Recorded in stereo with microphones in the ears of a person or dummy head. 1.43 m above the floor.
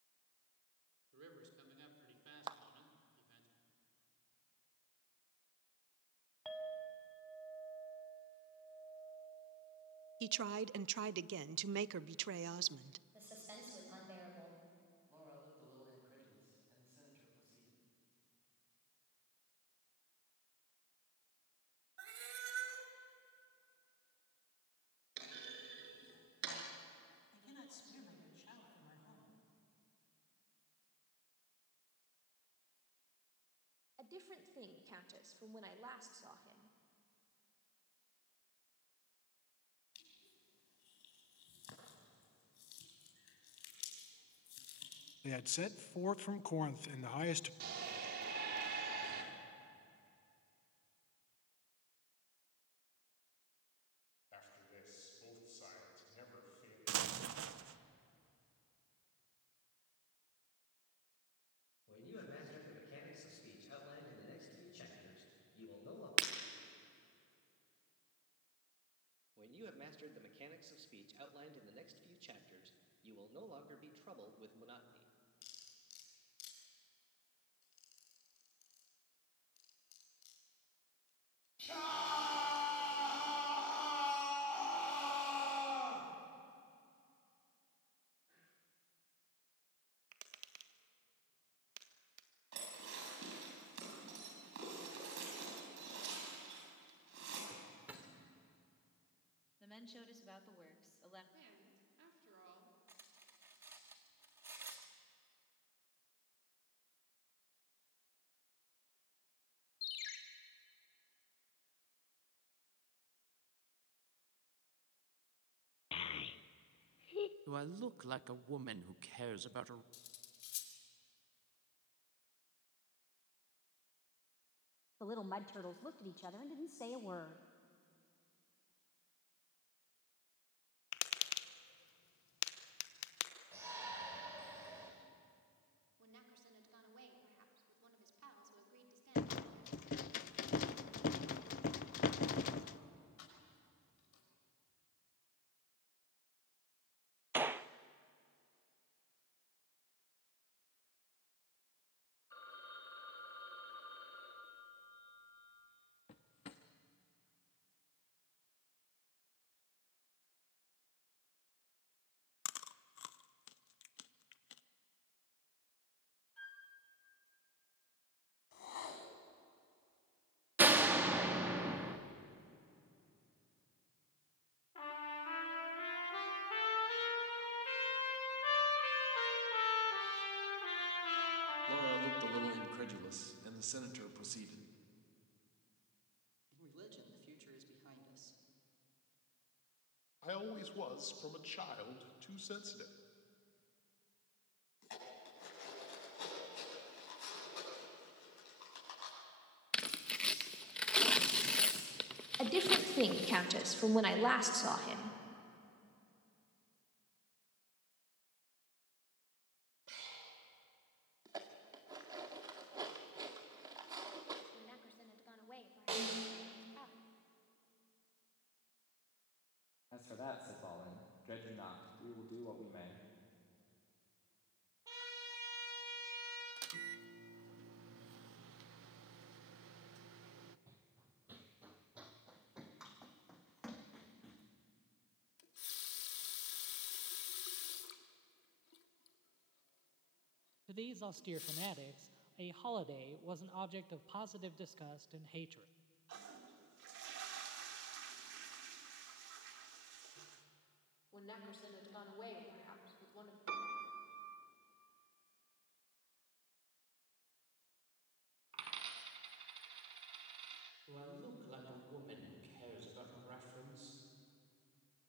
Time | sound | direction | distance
1.1 | a man speaking | 80° right | 4.5 m
2.5 | a clap | 25° right (ahead or behind) | 0.8 m
6.5 | a clink | centre (ahead or behind) | 2.5 m
10.2 | a woman speaking | 65° right (ahead or behind) | 0.6 m
13.1 | a woman speaking | 10° right (ahead or behind) | 7.5 m
15.1 | a man speaking | 10° right (ahead or behind) | 9.5 m
22.0 | a cat meowing | 70° right (ahead or behind) | 3 m
25.2 | a clunk | 55° right (ahead or behind) | 5.5 m
27.3 | a man speaking | 55° left (ahead or behind) | 10 m
34.0 | a woman speaking | 20° right (ahead or behind) | 2 m
40.0 | crushing | 80° left | 5 m
45.2 | a man speaking | 40° left (ahead or behind) | 0.6 m
47.6 | a shout | 50° right (ahead or behind) | 4.5 m
54.3 | a man speaking | 40° left (ahead or behind) | 6.5 m
56.9 | an explosion | 70° right (ahead or behind) | 1.1 m
61.9 | a man speaking | 65° left (ahead or behind) | 5.5 m
66.2 | breaking glass | 40° right (ahead or behind) | 1.3 m
69.4 | a man speaking | 30° right (ahead or behind) | 2.5 m
75.4 | cutlery clinking | 65° left (ahead or behind) | 5 m
81.6 | a scream | 10° left (ahead or behind) | 9 m
88.3 | whispering | 20° right (ahead or behind) | 4 m
90.1 | tapping | 45° right (ahead or behind) | 1.4 m
92.5 | dishes clattering | 65° right (ahead or behind) | 7 m
97.5 | a drawer | 10° right (ahead or behind) | 3 m
99.6 | a woman speaking | centre (ahead or behind) | 2 m
101.3 | a woman speaking | 60° right (ahead or behind) | 4 m
102.9 | cutlery clinking | 10° right (ahead or behind) | 1.8 m
109.8 | a ringtone | 75° left (ahead or behind) | 2.5 m
115.9 | a child speaking | 30° left (ahead or behind) | 0.5 m
117.5 | a woman speaking | 55° right (ahead or behind) | 0.6 m
119.9 | cutlery clinking | 80° left | 3 m
125.0 | a woman speaking | 15° left (ahead or behind) | 0.8 m
130.9 | tapping | 60° left (ahead or behind) | 1.1 m
133.5 | a shout | 15° right (ahead or behind) | 5.5 m
136.0 | a woman speaking | 80° right | 3.5 m
139.2 | a rattle | 40° left (ahead or behind) | 0.8 m
143.2 | keys jangling | 80° left | 6 m
147.3 | a gunshot | 10° right (ahead or behind) | 0.5 m
152.3 | a phone ringing | 20° left (ahead or behind) | 6 m
156.1 | a drawer | 25° left (ahead or behind) | 0.9 m
162.4 | chewing | 65° left (ahead or behind) | 0.6 m
166.4 | a flute | 5° left (ahead or behind) | 4 m
168.5 | a whoosh | 50° left (ahead or behind) | 2.5 m
170.6 | a door slam | 10° right (ahead or behind) | 1.4 m
174.8 | a trumpet | 30° left (ahead or behind) | 4 m
181.7 | a man speaking | 75° right (ahead or behind) | 2.5 m
186.5 | a man speaking | 70° right (ahead or behind) | 3.5 m
190.2 | a man speaking | 35° left (ahead or behind) | 1.8 m
194.8 | dishes clattering | 60° left (ahead or behind) | 8 m
199.7 | tearing paper | 5° left (ahead or behind) | 0.8 m
202.4 | a woman speaking | centre (ahead or behind) | 2 m
209.9 | breathing | 65° right (ahead or behind) | 5.5 m
211.2 | dishes clattering | 20° right (ahead or behind) | 2.0 m
214.5 | a woman speaking | 10° left (ahead or behind) | 3 m
215.9 | a snare drum | 30° right (ahead or behind) | 5 m
219.9 | a man speaking | 25° left (ahead or behind) | 2.5 m
224.8 | a trumpet | 20° right (ahead or behind) | 8.5 m
226.6 | a microwave | 70° right (ahead or behind) | 0.9 m
230.7 | running footsteps | 15° right (ahead or behind) | 1.7 m
235.4 | a running tap | 65° left (ahead or behind) | 1.9 m
240.7 | a man speaking | 25° right (ahead or behind) | 0.5 m
246.1 | a toilet flushing | 60° right (ahead or behind) | 2 m
251.1 | a woman speaking | 25° left (ahead or behind) | 5.5 m
253.5 | a piano | 65° right (ahead or behind) | 2.5 m
258.5 | a dropped coin | 25° right (ahead or behind) | 1.8 m
260.9 | a woman speaking | 35° right (ahead or behind) | 6 m